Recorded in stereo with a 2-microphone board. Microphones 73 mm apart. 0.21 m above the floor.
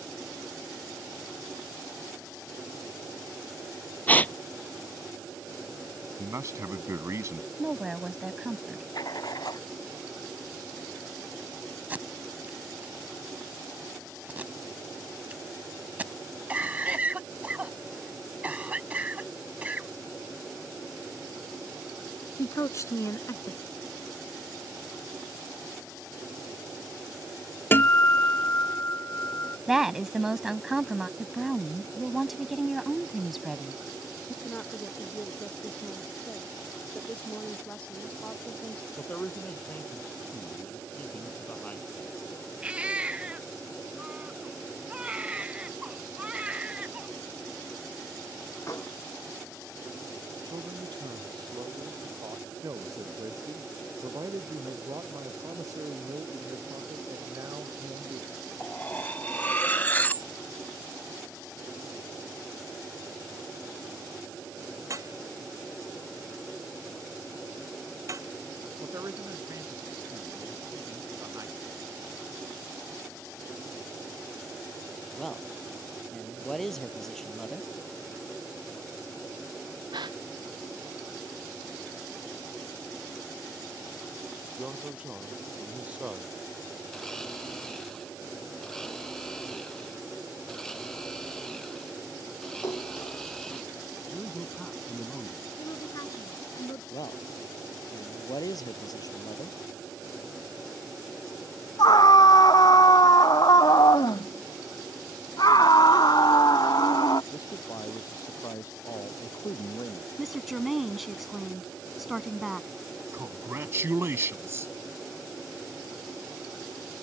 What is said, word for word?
He must have a good reason. Nowhere was there comfort. He approached me and acted. That is the most uncompromising. Brownie, you'll want to be getting your own things ready. You cannot forget to hear what just this moment said, that this morning's lesson is far from things. But there is an advantage, too, in keeping to the high path. Children, return slowly to talk. No, said Frisky, provided you have brought my promissory note in your pocket and now hand it. But there is an advantage, too, in keeping to the high path. Well, and what is her position, Mother? Jean Valjean, on his side. There is no past any longer. He will be fashionable and will... Well, and what is her position, Mother? Mister Fly was a surprise to all, including Raymond. Mister Germain, she exclaimed, starting back. Congratulations.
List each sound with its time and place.
4.1 s a gasp: 20° left (ahead or behind)
6.2 s a man speaking: 45° right (ahead or behind)
7.6 s a woman speaking: 10° right (ahead or behind)
8.9 s writing: 65° left (ahead or behind)
11.9 s tape being pulled: 25° right (ahead or behind)
16.5 s a cough: 20° right (ahead or behind)
22.4 s a woman speaking: 45° left (ahead or behind)
27.7 s a guitar: 30° left (ahead or behind)
29.7 s a woman speaking: 5° right (ahead or behind)
31.2 s a woman speaking: centre (ahead or behind)
34.4 s a woman speaking: 15° left (ahead or behind)
39.0 s a man speaking: 20° left (ahead or behind)
42.6 s a baby crying: 15° right (ahead or behind)
48.6 s a microwave: 40° left (ahead or behind)
50.4 s a man speaking: 70° right (ahead or behind)
52.6 s a man speaking: 50° right (ahead or behind)
58.6 s cutlery clinking: 25° left (ahead or behind)
64.9 s hammering: 45° right (ahead or behind)
68.8 s a man speaking: 45° right (ahead or behind)
75.2 s a man speaking: 5° left (ahead or behind)
79.9 s a gasp: 85° right
84.6 s a man speaking: 20° right (ahead or behind)
86.9 s a blender: 5° left (ahead or behind)
92.6 s a splash: 45° left (ahead or behind)
94.1 s a man speaking: 10° left (ahead or behind)
95.6 s a woman speaking: 50° left (ahead or behind)
96.9 s a man speaking: 60° left (ahead or behind)
101.8 s a scream: 65° left (ahead or behind)
107.3 s a man speaking: 50° left (ahead or behind)
110.2 s a woman speaking: centre (ahead or behind)
113.1 s a man speaking: 35° right (ahead or behind)